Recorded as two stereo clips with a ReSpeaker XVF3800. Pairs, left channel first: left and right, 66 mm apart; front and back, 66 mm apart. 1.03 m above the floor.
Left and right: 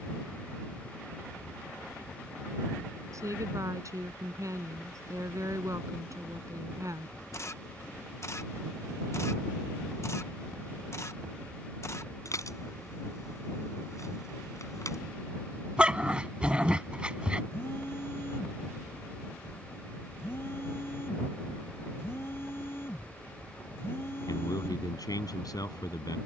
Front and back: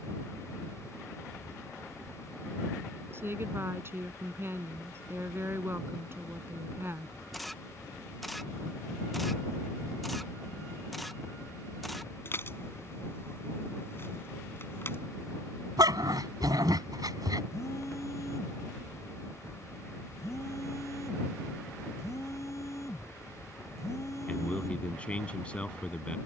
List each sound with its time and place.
3.1 s a woman speaking: 125° right
7.3 s a camera shutter: 90° left
12.2 s dishes clattering: 55° left
15.8 s a dog barking: 165° right
17.5 s a phone buzzing: 35° left
24.3 s a man speaking: 75° left